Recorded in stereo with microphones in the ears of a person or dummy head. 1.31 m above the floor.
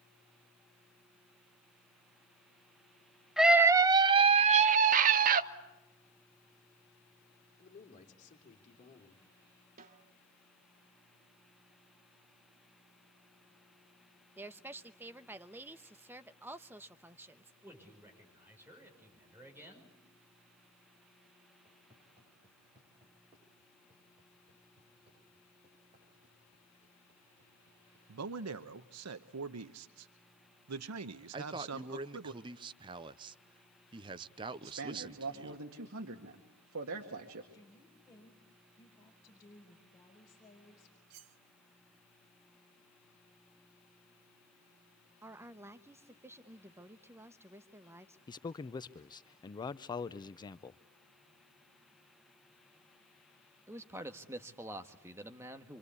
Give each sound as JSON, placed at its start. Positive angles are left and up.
{"t": 3.4, "sound": "a scream", "side_deg": -5, "distance_m": 0.7}
{"t": 7.6, "sound": "a man speaking", "side_deg": 40, "distance_m": 4.0}
{"t": 9.8, "sound": "a snare drum", "side_deg": -45, "distance_m": 2.0}
{"t": 14.4, "sound": "a woman speaking", "side_deg": -10, "distance_m": 0.9}
{"t": 17.6, "sound": "a man speaking", "side_deg": -10, "distance_m": 6.0}
{"t": 21.6, "sound": "footsteps", "side_deg": -20, "distance_m": 9.0}
{"t": 28.1, "sound": "a man speaking", "side_deg": -80, "distance_m": 0.9}
{"t": 31.3, "sound": "a man speaking", "side_deg": -30, "distance_m": 0.8}
{"t": 34.6, "sound": "a man speaking", "side_deg": -80, "distance_m": 2.0}
{"t": 37.5, "sound": "a woman speaking", "side_deg": 20, "distance_m": 5.5}
{"t": 41.1, "sound": "cutlery clinking", "side_deg": -65, "distance_m": 1.5}
{"t": 45.2, "sound": "a woman speaking", "side_deg": -10, "distance_m": 1.0}
{"t": 48.3, "sound": "a man speaking", "side_deg": 25, "distance_m": 0.6}
{"t": 53.7, "sound": "a man speaking", "side_deg": -15, "distance_m": 1.4}